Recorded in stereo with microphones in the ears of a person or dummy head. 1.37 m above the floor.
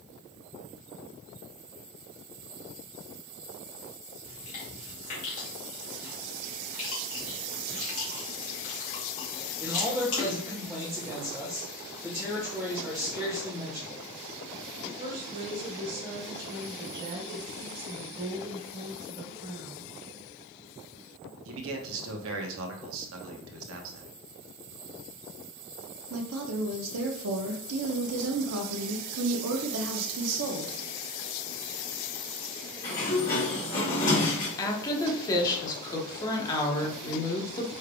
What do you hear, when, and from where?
4.2 s chewing: 45° left (ahead or behind), 1.6 m
9.6 s a man speaking: 5° right (ahead or behind), 1.2 m
14.8 s a woman speaking: 25° right (ahead or behind), 1.7 m
21.4 s a man speaking: 80° right, 0.9 m
26.1 s a woman speaking: 85° right, 1.0 m
32.8 s a sliding door: 40° left (ahead or behind), 2.5 m
34.6 s a woman speaking: 20° left (ahead or behind), 1.1 m